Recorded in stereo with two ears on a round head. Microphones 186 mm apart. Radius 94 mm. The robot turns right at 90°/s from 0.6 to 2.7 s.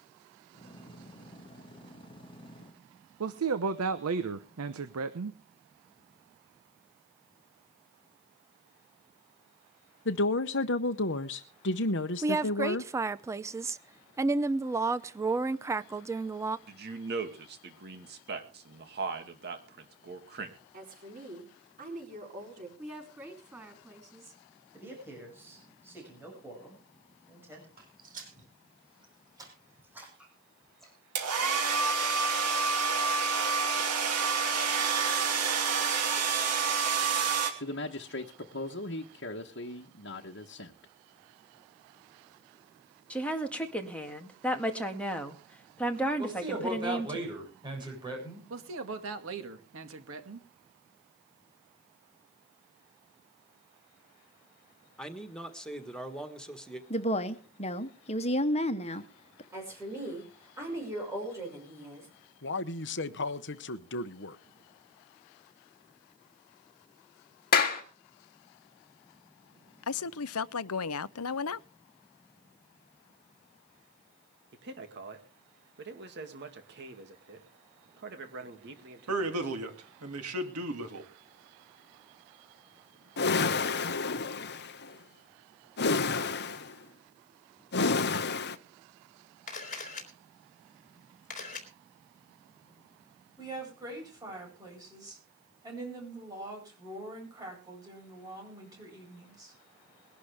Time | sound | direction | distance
3.2 | a man speaking | 80° right | 0.9 m
10.1 | a woman speaking | 60° left (ahead or behind) | 0.7 m
12.2 | a woman speaking | 15° right (ahead or behind) | 0.7 m
16.7 | a man speaking | 55° right (ahead or behind) | 2.5 m
20.7 | a woman speaking | 40° right (ahead or behind) | 4 m
22.8 | a woman speaking | 10° right (ahead or behind) | 3 m
24.7 | a man speaking | 10° right (ahead or behind) | 6 m
27.8 | footsteps | 50° right (ahead or behind) | 4 m
31.1 | a hair dryer | 80° right | 2.5 m
37.6 | a man speaking | 55° left (ahead or behind) | 1.0 m
43.1 | a woman speaking | 5° left (ahead or behind) | 2 m
46.2 | a man speaking | 25° right (ahead or behind) | 7.5 m
48.5 | a man speaking | 65° right (ahead or behind) | 2 m
55.0 | a man speaking | 5° left (ahead or behind) | 1.5 m
56.9 | a woman speaking | 30° left (ahead or behind) | 0.9 m
59.5 | a woman speaking | 15° right (ahead or behind) | 6 m
62.4 | a man speaking | 60° left (ahead or behind) | 0.9 m
67.5 | a clap | 45° left (ahead or behind) | 2.0 m
69.8 | a woman speaking | 80° left | 0.6 m
74.5 | a man speaking | 55° right (ahead or behind) | 2.5 m
79.1 | a man speaking | 75° right (ahead or behind) | 2.5 m
83.2 | a whoosh | 55° left (ahead or behind) | 0.8 m
89.5 | a camera shutter | 40° left (ahead or behind) | 4 m
93.4 | a woman speaking | 20° right (ahead or behind) | 9 m